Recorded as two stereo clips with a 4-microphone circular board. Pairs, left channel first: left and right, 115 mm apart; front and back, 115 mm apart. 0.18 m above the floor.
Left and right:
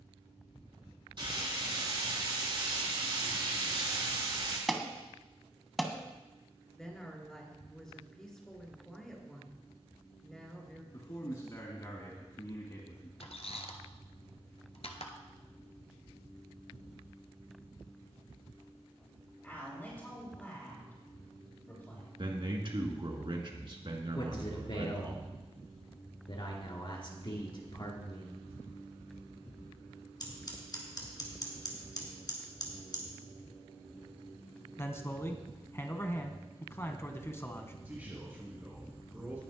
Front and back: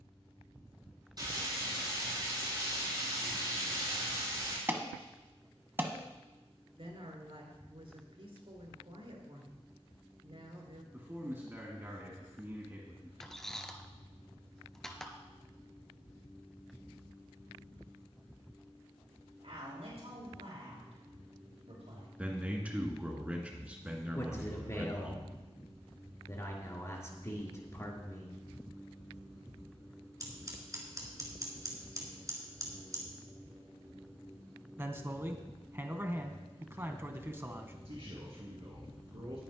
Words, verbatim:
Then our life was a peaceful and quiet one. Now there... Before Miss Berengaria could communicate with me. A little while. Then they too grow rich and spend their money. What does it avail that I now ask thee to pardon me? Then slowly, hand over hand, he climbed toward the fuselage. Seashells from the dome, pearls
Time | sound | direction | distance
1.2 | frying | 130° right | 5 m
4.7 | an alarm | straight behind | 1.1 m
6.8 | a woman speaking | 175° left | 3 m
10.9 | a man speaking | 125° left | 1.7 m
13.2 | a squeak | 85° left | 1.0 m
19.4 | a man speaking | 160° left | 5.5 m
22.2 | a man speaking | 105° right | 2 m
24.1 | a man speaking | 60° left | 3 m
30.2 | scissors | 130° left | 2.5 m
34.8 | a man speaking | 135° left | 1.2 m
37.9 | a man speaking | 160° right | 2.5 m